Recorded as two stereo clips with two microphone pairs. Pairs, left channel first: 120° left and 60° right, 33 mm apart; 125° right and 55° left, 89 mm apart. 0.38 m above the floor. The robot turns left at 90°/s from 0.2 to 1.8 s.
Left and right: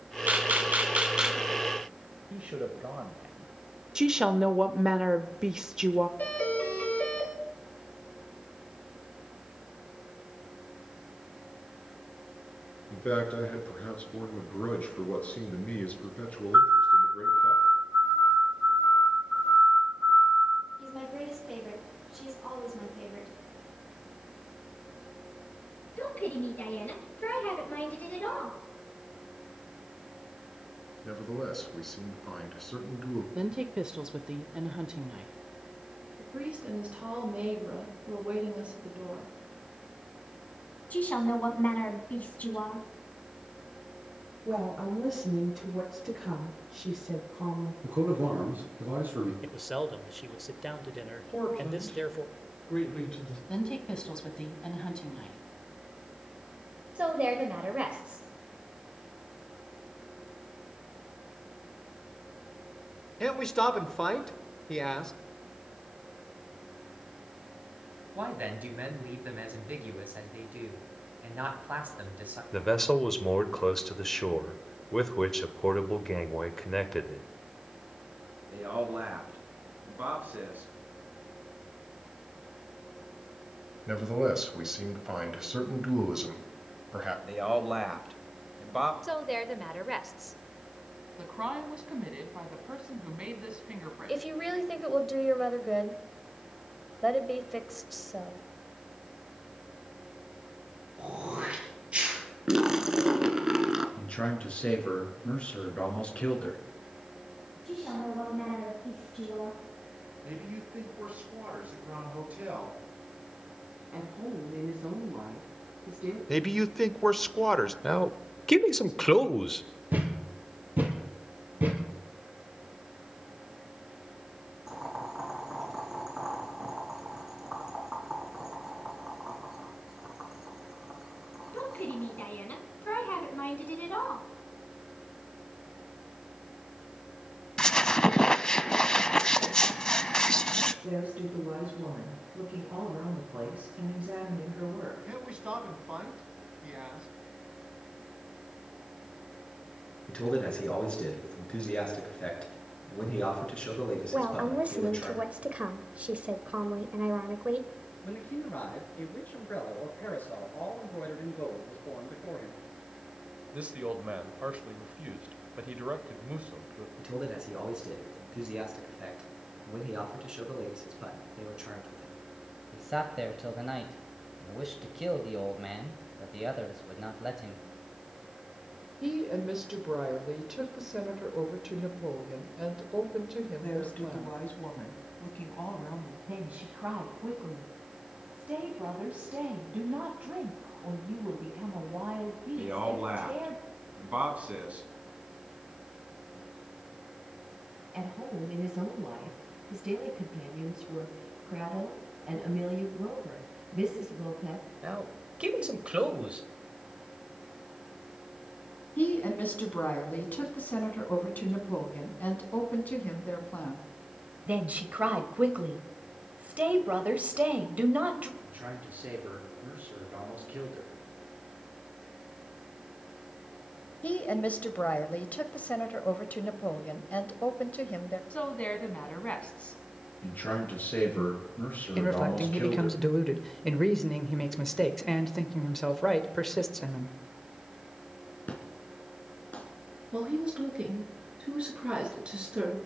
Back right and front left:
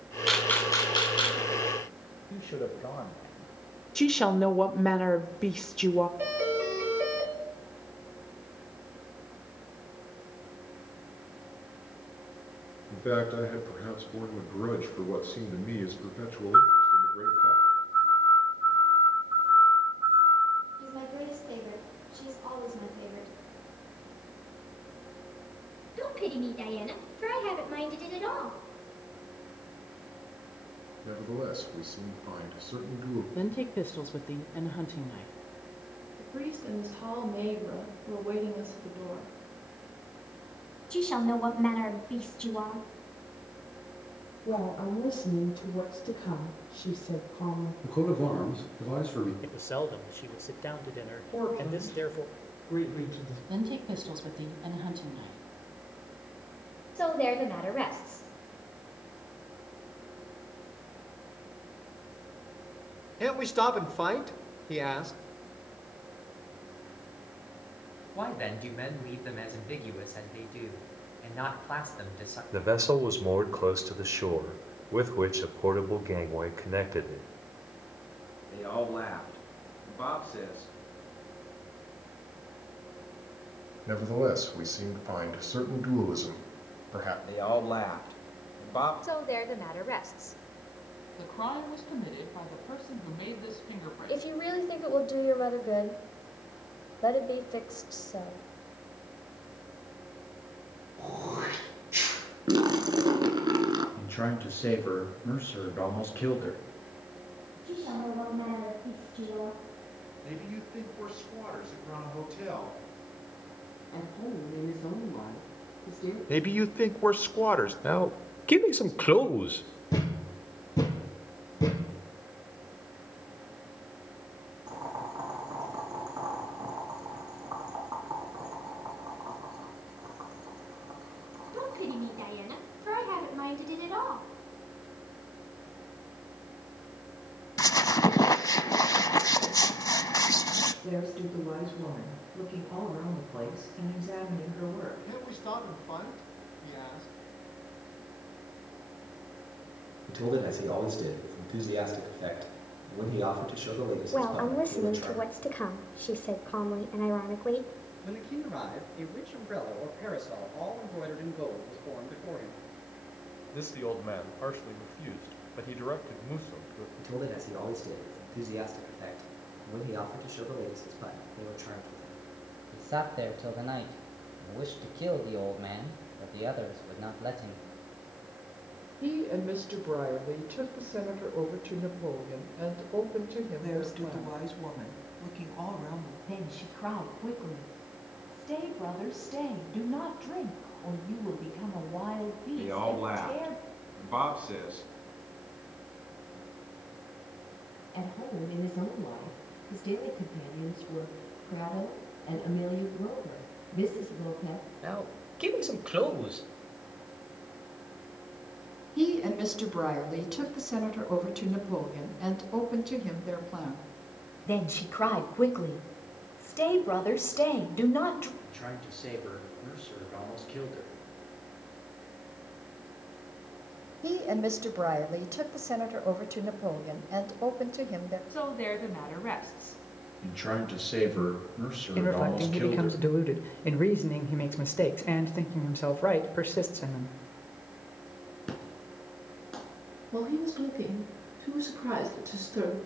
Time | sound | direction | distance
0.3 | a camera shutter | 35° right | 3.5 m
2.3 | a man speaking | 85° right | 1.5 m
4.0 | a woman speaking | 55° right | 0.8 m
6.2 | a doorbell | 115° left | 4.5 m
12.9 | a man speaking | 165° left | 5 m
16.5 | a siren | 30° right | 9 m
20.8 | a woman speaking | 20° left | 10 m
26.0 | a woman speaking | 145° left | 7 m
31.0 | a man speaking | 40° left | 3.5 m
33.4 | a woman speaking | 90° right | 0.9 m
36.2 | a woman speaking | 15° right | 4.5 m
40.9 | a woman speaking | 155° left | 3.5 m
44.5 | a woman speaking | 145° right | 6 m
47.8 | a man speaking | 50° right | 5.5 m
49.4 | a man speaking | 145° right | 1.3 m
51.2 | a man speaking | straight behind | 6 m
53.5 | a woman speaking | 60° left | 2.5 m
57.0 | a woman speaking | 60° right | 1.7 m
63.2 | a man speaking | 150° left | 1.3 m
68.2 | a man speaking | 60° right | 3 m
72.5 | a man speaking | 45° left | 1.5 m
78.5 | a man speaking | 60° right | 4.5 m
83.9 | a man speaking | 15° left | 2.5 m
87.2 | a man speaking | 145° right | 1.9 m
89.0 | a woman speaking | 145° right | 1.1 m
91.2 | a woman speaking | 115° right | 2.5 m
94.1 | a woman speaking | 150° right | 1.4 m
101.0 | throat clearing | 10° right | 8 m
102.5 | a splash | 15° left | 1.2 m
104.0 | a man speaking | 170° left | 5.5 m
107.6 | a woman speaking | 35° left | 9.5 m
110.2 | a man speaking | 25° right | 5.5 m
113.9 | a woman speaking | 95° right | 3 m
116.3 | a man speaking | 165° right | 0.8 m
117.8 | a man speaking | 170° right | 0.8 m
119.9 | a thud | 85° right | 5 m
124.7 | boiling | 15° left | 5 m
131.5 | a woman speaking | 100° left | 3 m
137.6 | a squeak | 175° right | 0.6 m
140.8 | a woman speaking | 30° right | 5 m
145.1 | a man speaking | 110° right | 3 m
150.1 | a man speaking | 65° left | 6.5 m
154.1 | a woman speaking | 65° right | 1.2 m
158.0 | a man speaking | 140° left | 7.5 m
163.5 | a man speaking | 75° right | 1.5 m
167.0 | a man speaking | 5° left | 4.5 m
172.7 | a man speaking | 25° left | 1.6 m
179.0 | a woman speaking | 5° left | 1.6 m
183.6 | a woman speaking | 145° left | 3 m
186.3 | a woman speaking | 40° right | 2.5 m
192.6 | a man speaking | 20° right | 4 m
197.9 | a woman speaking | 125° right | 7.5 m
204.8 | a man speaking | 25° right | 1.9 m
209.0 | a woman speaking | 135° left | 3.5 m
214.5 | a woman speaking | 75° right | 1.9 m
218.4 | a man speaking | 45° right | 7 m
224.0 | a woman speaking | 100° left | 1.4 m
228.3 | a woman speaking | 165° left | 3 m
230.2 | a man speaking | 140° left | 7 m
231.9 | a man speaking | 165° right | 1.4 m
238.5 | an explosion | 150° left | 3.5 m
240.1 | a woman speaking | 5° right | 5 m